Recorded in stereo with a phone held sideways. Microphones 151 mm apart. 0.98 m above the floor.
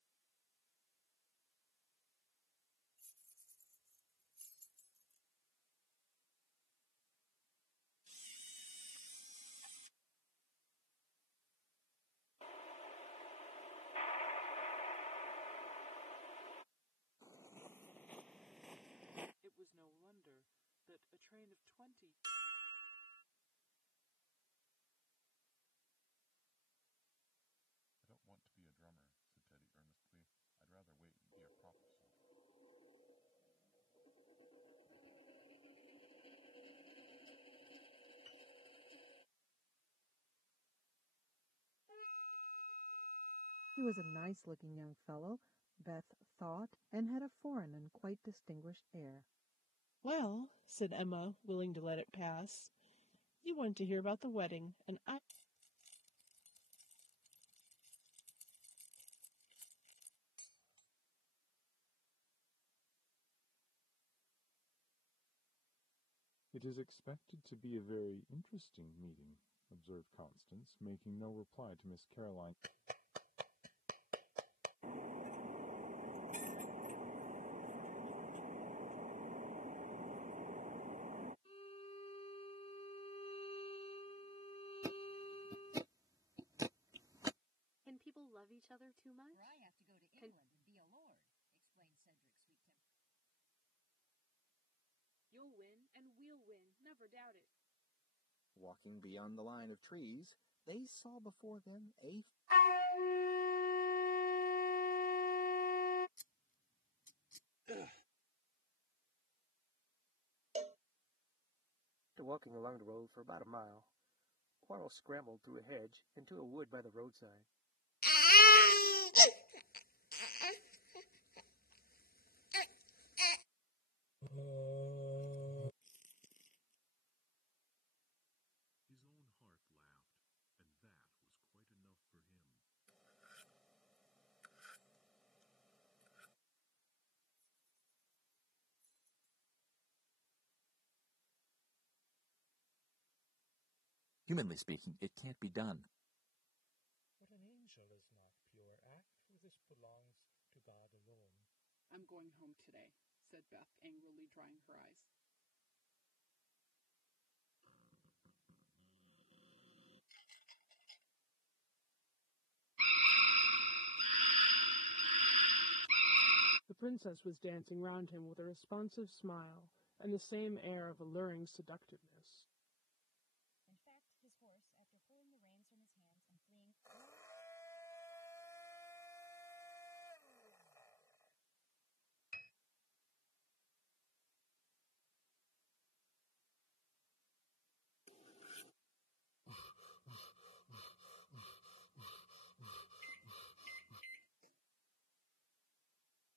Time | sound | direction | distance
3.0 | keys jangling | 5° left (ahead or behind) | ?
8.1 | a camera shutter | 50° right (ahead or behind) | ?
12.4 | an explosion | 50° left (ahead or behind) | ?
17.2 | footsteps | 20° left (ahead or behind) | ?
19.4 | a woman speaking | 15° right (ahead or behind) | ?
22.2 | a chime | 25° right (ahead or behind) | ?
28.0 | a man speaking | 5° left (ahead or behind) | ?
31.3 | a dropped coin | 35° left (ahead or behind) | ?
38.2 | a piano | 50° right (ahead or behind) | ?
41.9 | a flute | 75° left (ahead or behind) | ?
43.8 | a woman speaking | 20° right (ahead or behind) | ?
50.0 | a woman speaking | 45° left (ahead or behind) | ?
55.3 | keys jangling | 50° left (ahead or behind) | ?
60.4 | dishes clattering | 30° right (ahead or behind) | ?
66.5 | a man speaking | 40° left (ahead or behind) | ?
72.6 | a clap | 75° right (ahead or behind) | ?
74.8 | breaking glass | 55° right (ahead or behind) | ?
81.5 | a violin | 40° left (ahead or behind) | ?
84.8 | ticking | 25° right (ahead or behind) | ?
87.9 | a woman speaking | 5° right (ahead or behind) | ?
89.3 | a woman speaking | 75° right (ahead or behind) | ?
95.3 | a woman speaking | 75° right (ahead or behind) | ?
98.6 | a man speaking | 30° left (ahead or behind) | ?
102.5 | a flute | 75° left (ahead or behind) | ?
106.2 | scissors | 65° left (ahead or behind) | ?
107.7 | a gasp | 85° right | ?
110.5 | a cowbell | 45° right (ahead or behind) | ?
112.2 | a man speaking | 25° right (ahead or behind) | ?
118.0 | a baby crying | 85° left | ?
124.2 | singing | 70° left (ahead or behind) | ?
125.8 | a crack | 60° left (ahead or behind) | ?
128.9 | a man speaking | centre (ahead or behind) | ?
132.9 | cutlery clinking | 5° left (ahead or behind) | ?
137.4 | keys jangling | 45° right (ahead or behind) | ?
144.3 | a man speaking | 25° right (ahead or behind) | ?
147.2 | a man speaking | 70° left (ahead or behind) | ?
151.9 | a woman speaking | 70° right (ahead or behind) | ?
157.6 | a cupboard door | 45° right (ahead or behind) | ?
160.1 | dishes clattering | 75° left (ahead or behind) | ?
162.8 | a scream | 50° right (ahead or behind) | ?
166.7 | a woman speaking | 30° left (ahead or behind) | ?
173.7 | a woman speaking | 50° left (ahead or behind) | ?
176.8 | a blender | 20° left (ahead or behind) | ?
182.3 | a piano | 80° left | ?
188.1 | cutlery clinking | 45° left (ahead or behind) | ?
189.5 | breathing | 45° left (ahead or behind) | ?
193.0 | a microwave | 65° left (ahead or behind) | ?
194.4 | a snare drum | 70° right (ahead or behind) | ?